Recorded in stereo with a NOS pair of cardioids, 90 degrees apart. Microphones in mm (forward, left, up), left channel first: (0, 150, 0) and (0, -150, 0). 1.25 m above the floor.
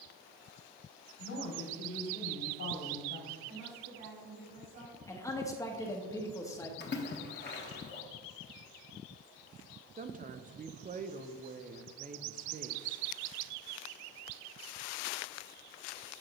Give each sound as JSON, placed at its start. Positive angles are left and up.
{"t": 1.2, "sound": "a woman speaking", "azimuth_deg": 65, "distance_m": 2.5}
{"t": 3.5, "sound": "a woman speaking", "azimuth_deg": -60, "distance_m": 3.0}
{"t": 5.1, "sound": "a man speaking", "azimuth_deg": 10, "distance_m": 1.2}
{"t": 6.8, "sound": "a splash", "azimuth_deg": 35, "distance_m": 1.4}
{"t": 10.0, "sound": "a woman speaking", "azimuth_deg": -25, "distance_m": 0.6}